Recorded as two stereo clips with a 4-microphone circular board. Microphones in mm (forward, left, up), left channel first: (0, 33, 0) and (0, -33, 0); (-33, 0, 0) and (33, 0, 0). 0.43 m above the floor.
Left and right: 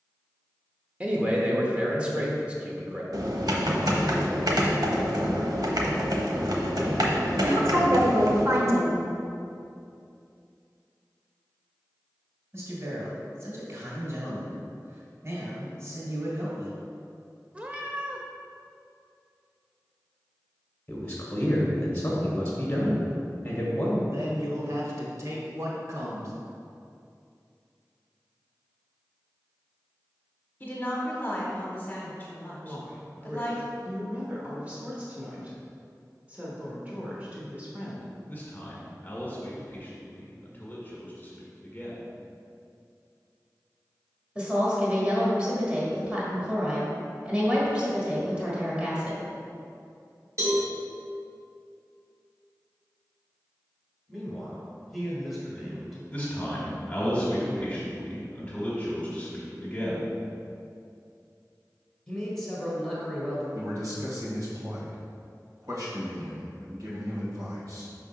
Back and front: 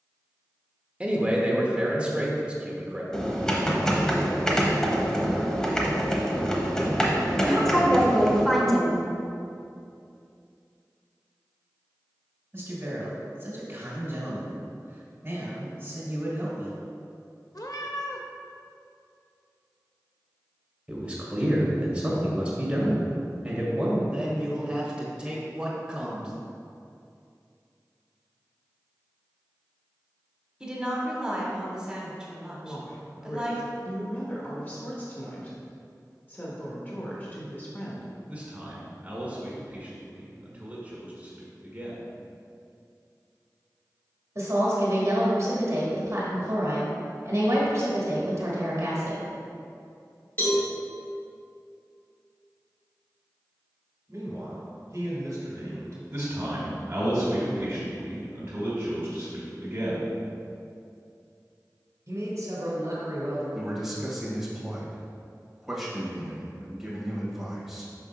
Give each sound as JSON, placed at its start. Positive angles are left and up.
{"t": 1.0, "sound": "a man speaking", "azimuth_deg": -45, "distance_m": 1.0}
{"t": 3.1, "sound": "typing on a keyboard", "azimuth_deg": -100, "distance_m": 0.8}
{"t": 7.4, "sound": "a woman speaking", "azimuth_deg": -95, "distance_m": 1.1}
{"t": 12.5, "sound": "a man speaking", "azimuth_deg": -50, "distance_m": 2.0}
{"t": 17.5, "sound": "a cat meowing", "azimuth_deg": -160, "distance_m": 0.6}
{"t": 20.9, "sound": "a man speaking", "azimuth_deg": 45, "distance_m": 1.3}
{"t": 24.0, "sound": "a man speaking", "azimuth_deg": -70, "distance_m": 1.5}
{"t": 30.6, "sound": "a woman speaking", "azimuth_deg": 65, "distance_m": 1.3}
{"t": 32.6, "sound": "a woman speaking", "azimuth_deg": -140, "distance_m": 1.1}
{"t": 38.3, "sound": "a man speaking", "azimuth_deg": 50, "distance_m": 1.5}
{"t": 44.4, "sound": "a woman speaking", "azimuth_deg": -20, "distance_m": 1.8}
{"t": 50.4, "sound": "a cowbell", "azimuth_deg": -130, "distance_m": 2.0}
{"t": 54.1, "sound": "a man speaking", "azimuth_deg": 0, "distance_m": 1.8}
{"t": 56.1, "sound": "a man speaking", "azimuth_deg": 40, "distance_m": 1.4}
{"t": 62.1, "sound": "a man speaking", "azimuth_deg": 5, "distance_m": 1.8}
{"t": 63.5, "sound": "a man speaking", "azimuth_deg": -80, "distance_m": 1.9}